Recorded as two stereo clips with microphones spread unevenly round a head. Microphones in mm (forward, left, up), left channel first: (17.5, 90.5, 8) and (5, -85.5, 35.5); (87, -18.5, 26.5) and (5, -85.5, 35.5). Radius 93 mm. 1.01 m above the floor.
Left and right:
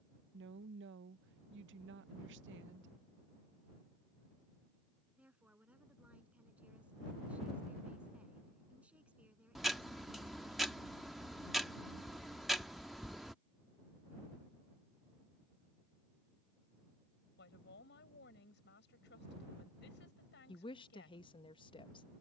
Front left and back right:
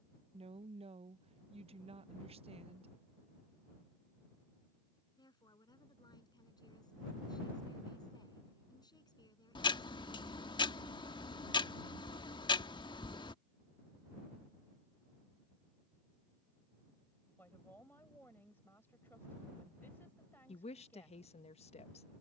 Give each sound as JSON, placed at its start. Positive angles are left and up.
{"t": 0.3, "sound": "a woman speaking", "azimuth_deg": -115}
{"t": 5.2, "sound": "a woman speaking", "azimuth_deg": -10}
{"t": 9.6, "sound": "ticking", "azimuth_deg": -5}
{"t": 17.4, "sound": "a woman speaking", "azimuth_deg": 120}
{"t": 20.5, "sound": "a woman speaking", "azimuth_deg": 25}